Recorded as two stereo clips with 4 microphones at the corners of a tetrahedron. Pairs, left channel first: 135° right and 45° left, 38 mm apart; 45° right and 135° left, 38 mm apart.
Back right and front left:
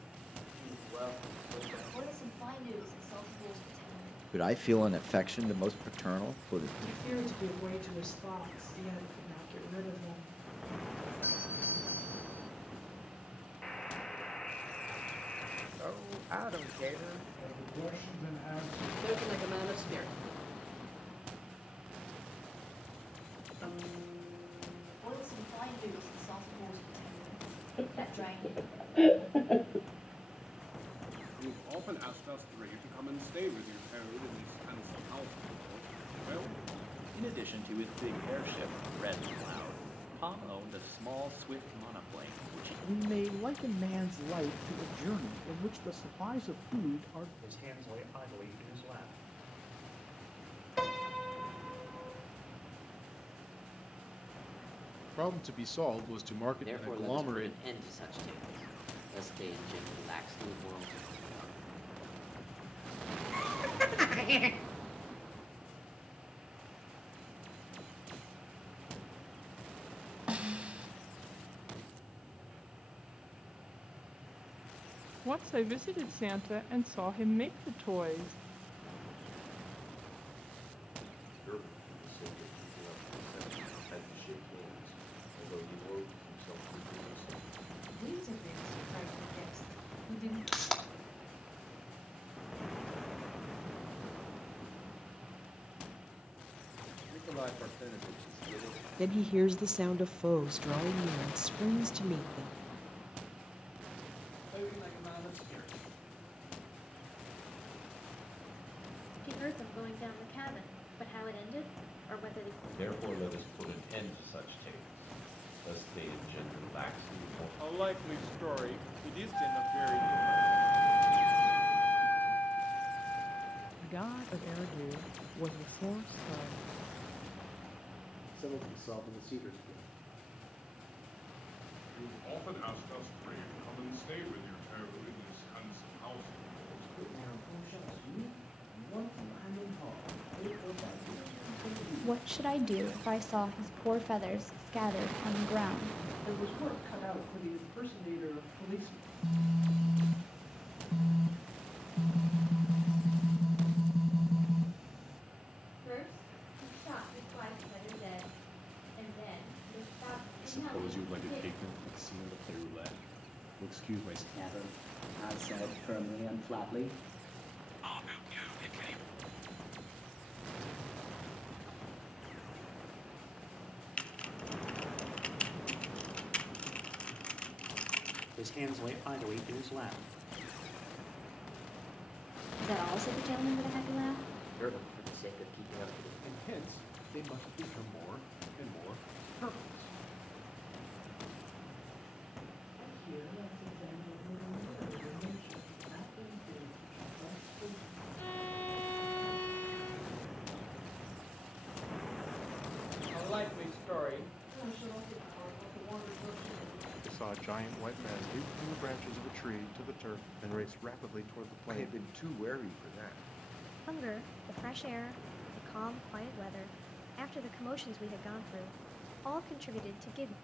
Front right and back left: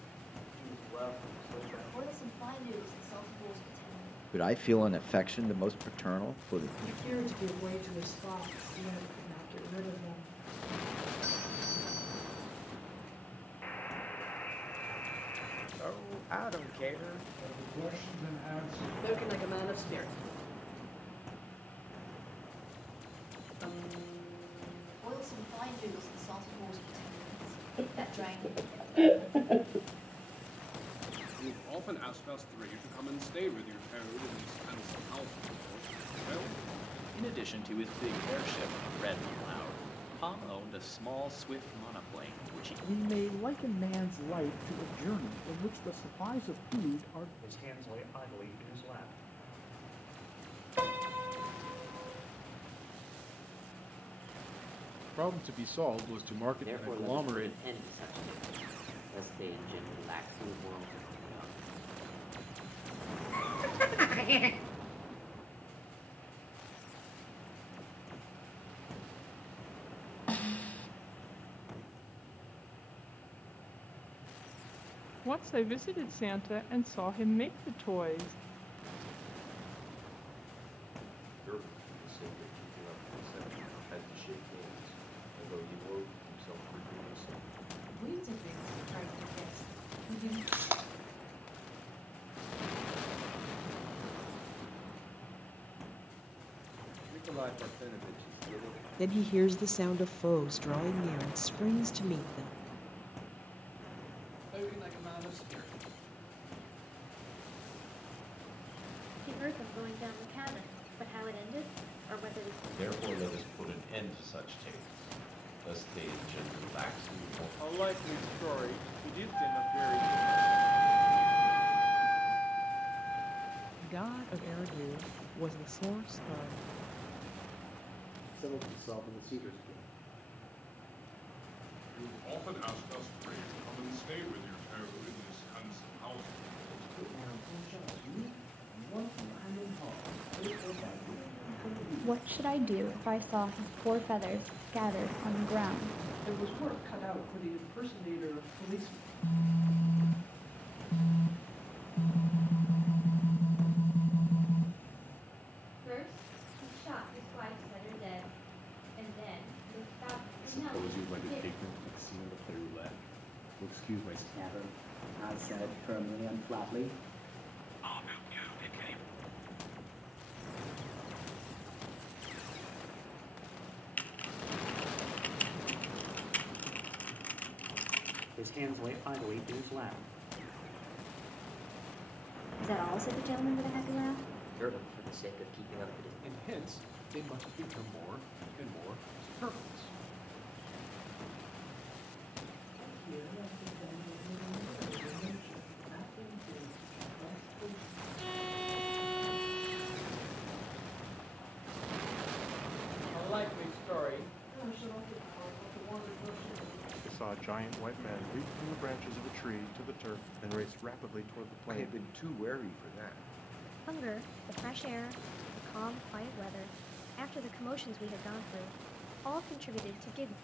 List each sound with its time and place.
0.6 s a man speaking: 15° right, 4.5 m
1.9 s a woman speaking: 70° right, 6 m
4.3 s a man speaking: 35° right, 0.7 m
6.8 s a woman speaking: 70° right, 4.5 m
11.0 s a doorbell: 110° right, 5 m
13.6 s a buzzer: 70° right, 1.6 m
15.8 s a man speaking: 15° left, 1.3 m
17.4 s a man speaking: 145° right, 5 m
19.0 s a man speaking: 20° right, 3 m
23.6 s a guitar: 95° right, 5 m
25.0 s a woman speaking: 135° right, 7 m
27.8 s laughter: 175° left, 0.5 m
31.4 s a man speaking: 30° left, 1.6 m
37.1 s a man speaking: 40° left, 1.6 m
42.8 s a man speaking: 35° right, 0.7 m
47.4 s a man speaking: 15° right, 4 m
50.8 s a piano: 130° left, 1.9 m
55.2 s a man speaking: 140° left, 0.8 m
56.5 s a man speaking: 140° left, 2.5 m
63.3 s laughter: 55° right, 1.3 m
70.3 s a snare drum: 10° right, 1.1 m
75.2 s a woman speaking: straight ahead, 0.5 m
81.5 s a man speaking: 165° right, 4 m
87.9 s a woman speaking: 65° right, 6 m
90.5 s a pop: 140° left, 2.5 m
97.1 s a man speaking: 165° left, 2.5 m
99.0 s a woman speaking: 10° left, 0.8 m
104.5 s a man speaking: 130° right, 5.5 m
109.2 s a woman speaking: straight behind, 2.5 m
112.6 s a man speaking: 110° right, 4 m
117.6 s a woman speaking: 45° right, 1.9 m
119.3 s a flute: 100° right, 1.2 m
123.8 s a woman speaking: 110° right, 0.6 m
128.3 s a man speaking: 85° right, 1.8 m
131.9 s a man speaking: 115° right, 6 m
137.0 s a man speaking: 105° right, 5.5 m
142.0 s a woman speaking: 115° left, 1.0 m
146.2 s a woman speaking: 105° right, 6 m
149.1 s a phone buzzing: 35° right, 1.2 m
155.8 s a woman speaking: 120° right, 6 m
160.4 s a man speaking: 30° right, 1.4 m
164.3 s a man speaking: 145° left, 2.5 m
167.8 s whispering: 35° right, 1.3 m
174.0 s typing on a keyboard: 85° right, 0.8 m
178.4 s a man speaking: 135° left, 2 m
182.6 s a woman speaking: 45° right, 3 m
184.6 s a man speaking: 160° right, 3 m
186.2 s a man speaking: 150° right, 2.5 m
192.8 s a woman speaking: 70° right, 8 m
198.2 s a violin: 115° right, 1.6 m
203.1 s a woman speaking: 75° right, 5.5 m
204.5 s a woman speaking: 65° right, 6 m
207.0 s a man speaking: 85° right, 1.0 m
211.7 s a man speaking: 85° right, 1.0 m
213.9 s a woman speaking: 65° right, 0.9 m